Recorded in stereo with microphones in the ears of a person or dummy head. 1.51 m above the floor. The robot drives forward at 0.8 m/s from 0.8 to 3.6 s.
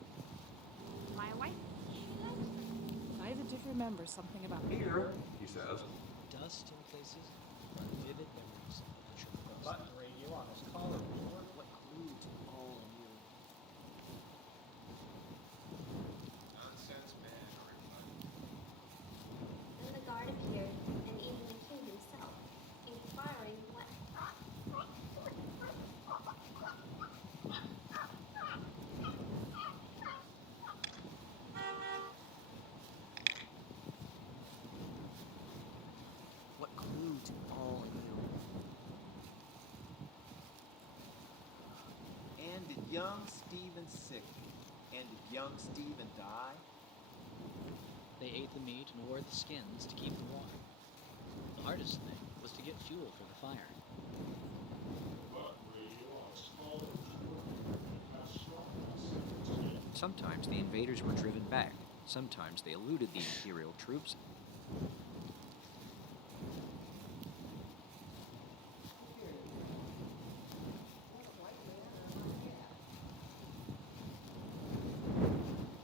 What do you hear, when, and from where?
1.1 s a woman speaking: 70° right (ahead or behind), 0.5 m; by 3.2 s 15° right (ahead or behind), 1.9 m
3.2 s a woman speaking: 10° right (ahead or behind), 0.9 m; by 4.6 s 15° right (ahead or behind), 0.6 m
4.7 s a man speaking: 50° left (ahead or behind), 5 m
6.2 s a man speaking: 50° left (ahead or behind), 0.9 m
9.5 s a man speaking: 15° left (ahead or behind), 3.5 m
11.5 s a man speaking: 15° left (ahead or behind), 1.7 m
16.5 s a man speaking: 70° right (ahead or behind), 5.5 m
19.8 s a woman speaking: 20° left (ahead or behind), 6.5 m
24.1 s a squeak: 65° left (ahead or behind), 1.7 m
30.8 s a car horn: 55° right (ahead or behind), 4.5 m
36.6 s a man speaking: 70° left (ahead or behind), 0.5 m
42.4 s a man speaking: 20° left (ahead or behind), 2.0 m
48.2 s a man speaking: 45° left (ahead or behind), 0.7 m
55.1 s a man speaking: 35° right (ahead or behind), 9.5 m
60.0 s a man speaking: 60° left (ahead or behind), 0.5 m
63.2 s breathing: 10° left (ahead or behind), 0.9 m
69.0 s a man speaking: 70° left (ahead or behind), 4 m